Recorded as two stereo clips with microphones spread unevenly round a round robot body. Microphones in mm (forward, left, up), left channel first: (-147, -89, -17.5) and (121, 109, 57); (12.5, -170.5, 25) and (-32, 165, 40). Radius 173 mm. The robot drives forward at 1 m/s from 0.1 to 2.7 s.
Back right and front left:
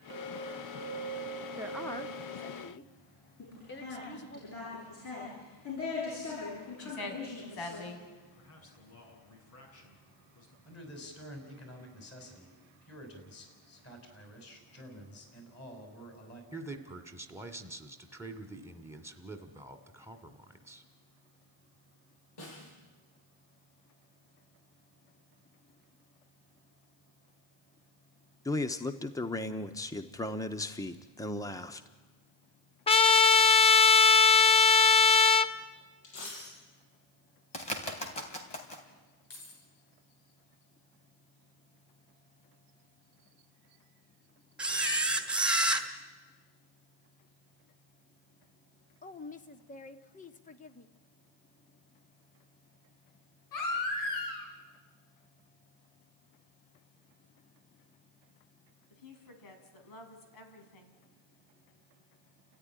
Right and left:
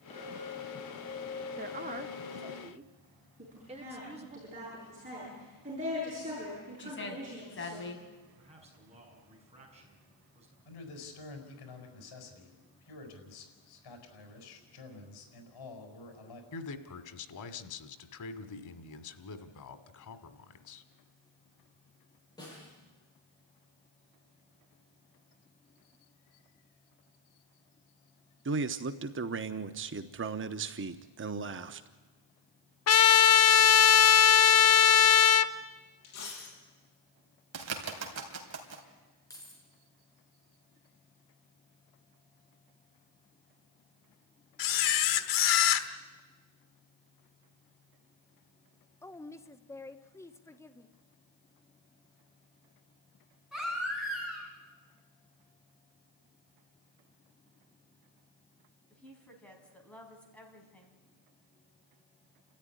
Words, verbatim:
There are, inexcusable developments ahead, and they are discovering She said sadly. Perhaps the law of refraction was under this stern economic necessity, Puritans, Scotch-Irish, Germans, and all were alike. Here they purchased licenses to trade with the Indians who live about the copper mines. Julius looked at the ring which she had thrown at his feet and laughed. Oh, Missus Barry, please forgive me. He forgets that love is everything.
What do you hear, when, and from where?
0.1 s a clink: 10° right, 3 m; by 2.6 s 60° right, 0.6 m
1.6 s a woman speaking: 125° left, 0.7 m; by 4.4 s 170° left, 1.5 m
3.4 s a woman speaking: 165° left, 9 m
6.8 s a woman speaking: 140° right, 5.5 m
8.3 s a man speaking: 170° left, 6 m
10.7 s a man speaking: 90° right, 5 m
16.5 s a man speaking: 50° right, 1.7 m
22.4 s a snare drum: 160° right, 9 m
28.4 s a man speaking: 150° left, 0.9 m
32.9 s a trumpet: 90° right, 0.9 m
36.0 s a dropped coin: 125° right, 6 m
37.5 s a bird: 145° left, 3 m
39.3 s keys jangling: 165° right, 6 m
44.6 s a camera shutter: 55° right, 1.3 m
49.0 s a woman speaking: 155° right, 1.3 m
53.5 s a baby crying: 175° right, 5.5 m
58.9 s a woman speaking: 170° right, 4 m